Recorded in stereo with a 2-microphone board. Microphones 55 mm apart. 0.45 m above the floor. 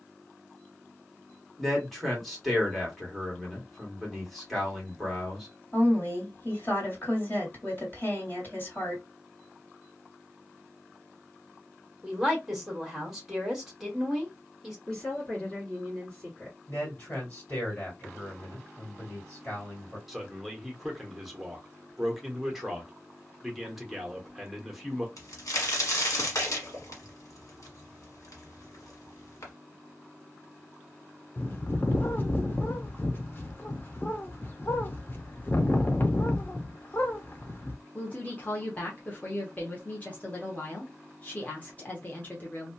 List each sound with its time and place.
1.6 s a man speaking: centre (ahead or behind), 1.4 m
5.7 s a woman speaking: 40° left (ahead or behind), 1.7 m
12.0 s a woman speaking: 10° right (ahead or behind), 1.2 m
14.9 s a woman speaking: 15° left (ahead or behind), 1.5 m
16.7 s a man speaking: 25° left (ahead or behind), 1.7 m
20.1 s a man speaking: 5° right (ahead or behind), 1.0 m
25.2 s a crack: 85° left, 1.3 m
31.4 s a bird: 40° left (ahead or behind), 0.5 m
38.0 s a woman speaking: 30° left (ahead or behind), 0.8 m